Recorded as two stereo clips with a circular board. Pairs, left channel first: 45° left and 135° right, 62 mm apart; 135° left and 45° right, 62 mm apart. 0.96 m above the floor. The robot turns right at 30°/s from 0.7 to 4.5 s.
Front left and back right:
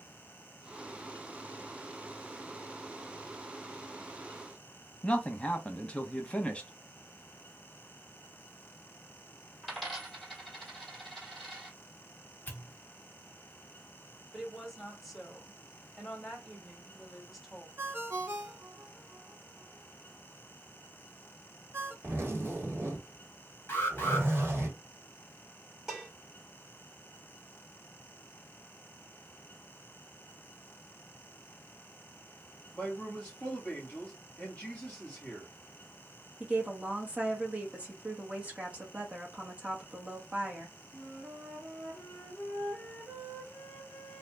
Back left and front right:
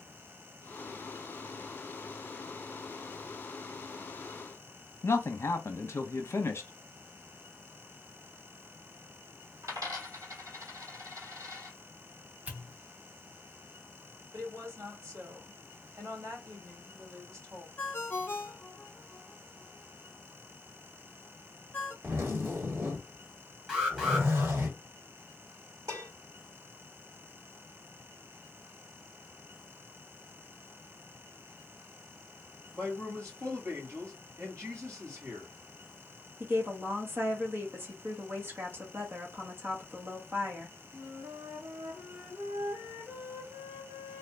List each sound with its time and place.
5.0 s a man speaking: 110° left, 0.7 m
9.6 s a dropped coin: 40° right, 1.6 m
12.5 s a pop: 10° left, 0.7 m
14.3 s a woman speaking: 45° right, 1.7 m
17.8 s a ringtone: straight behind, 0.6 m
22.0 s a zipper: 85° right, 1.4 m
23.7 s an alarm: 30° left, 1.3 m
25.9 s dishes clattering: 50° right, 1.5 m
32.7 s a man speaking: 30° right, 1.7 m
36.4 s a woman speaking: 75° right, 1.2 m
40.9 s a flute: 65° right, 1.3 m